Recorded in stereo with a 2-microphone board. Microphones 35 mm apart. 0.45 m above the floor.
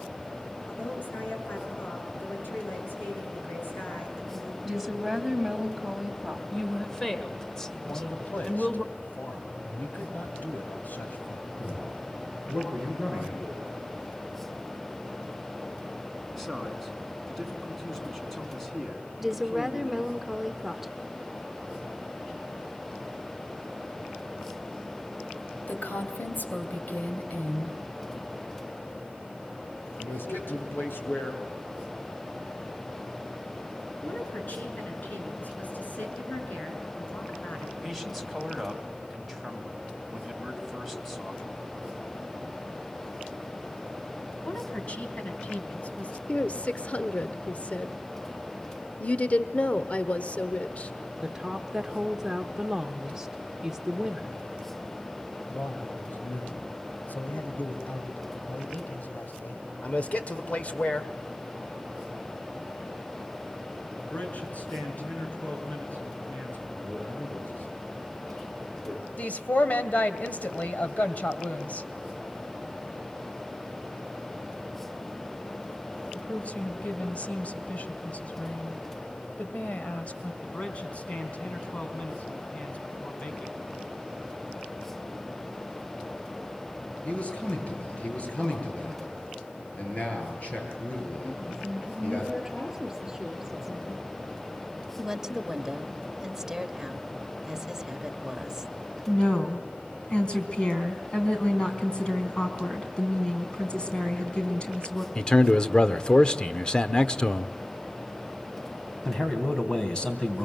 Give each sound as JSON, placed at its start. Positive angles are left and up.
{"t": 0.7, "sound": "a woman speaking", "side_deg": 60, "distance_m": 8.0}
{"t": 4.7, "sound": "a woman speaking", "side_deg": 0, "distance_m": 3.0}
{"t": 6.5, "sound": "a woman speaking", "side_deg": 15, "distance_m": 2.0}
{"t": 7.8, "sound": "a man speaking", "side_deg": 60, "distance_m": 3.0}
{"t": 11.6, "sound": "a man speaking", "side_deg": 35, "distance_m": 7.0}
{"t": 16.3, "sound": "a man speaking", "side_deg": 5, "distance_m": 4.0}
{"t": 19.2, "sound": "a woman speaking", "side_deg": -5, "distance_m": 1.1}
{"t": 25.7, "sound": "a woman speaking", "side_deg": 60, "distance_m": 3.0}
{"t": 30.0, "sound": "a man speaking", "side_deg": 75, "distance_m": 6.0}
{"t": 34.0, "sound": "a woman speaking", "side_deg": 55, "distance_m": 6.5}
{"t": 37.8, "sound": "a man speaking", "side_deg": 5, "distance_m": 3.0}
{"t": 44.4, "sound": "a woman speaking", "side_deg": 35, "distance_m": 3.0}
{"t": 46.3, "sound": "a woman speaking", "side_deg": 45, "distance_m": 1.0}
{"t": 51.2, "sound": "a woman speaking", "side_deg": -15, "distance_m": 0.9}
{"t": 55.5, "sound": "a man speaking", "side_deg": 55, "distance_m": 2.5}
{"t": 59.8, "sound": "a man speaking", "side_deg": 40, "distance_m": 1.8}
{"t": 64.0, "sound": "a man speaking", "side_deg": 50, "distance_m": 6.5}
{"t": 66.8, "sound": "a man speaking", "side_deg": 60, "distance_m": 8.5}
{"t": 69.2, "sound": "a woman speaking", "side_deg": 45, "distance_m": 1.9}
{"t": 76.1, "sound": "a woman speaking", "side_deg": 40, "distance_m": 1.8}
{"t": 80.4, "sound": "a man speaking", "side_deg": 35, "distance_m": 3.5}
{"t": 87.0, "sound": "a man speaking", "side_deg": 40, "distance_m": 8.5}
{"t": 91.2, "sound": "a woman speaking", "side_deg": -15, "distance_m": 9.5}
{"t": 95.0, "sound": "a woman speaking", "side_deg": -15, "distance_m": 1.3}
{"t": 99.1, "sound": "a woman speaking", "side_deg": 30, "distance_m": 3.5}
{"t": 105.2, "sound": "a man speaking", "side_deg": 30, "distance_m": 0.9}
{"t": 109.0, "sound": "a man speaking", "side_deg": 30, "distance_m": 3.0}